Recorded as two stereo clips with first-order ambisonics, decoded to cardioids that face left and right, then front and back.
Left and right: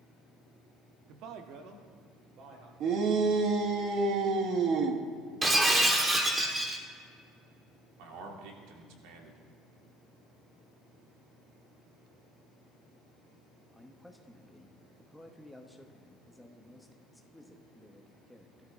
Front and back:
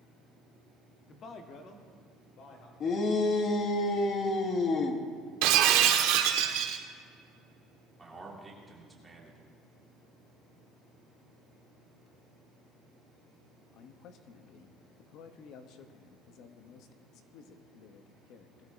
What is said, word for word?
Goodbye, Gretel. Bye, Huck. Ooh! My arm ached and expanded. Unquestionably, the poetry of Chopin is of the most exquisite lyric character.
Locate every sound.
1.1 s a man speaking: 60° right, 1.1 m; by 2.7 s 45° right, 3 m
2.8 s a shout: 50° right, 1.4 m
5.4 s breaking glass: 165° right, 1.3 m
8.0 s a man speaking: 100° right, 2.5 m
13.7 s a man speaking: straight ahead, 1.1 m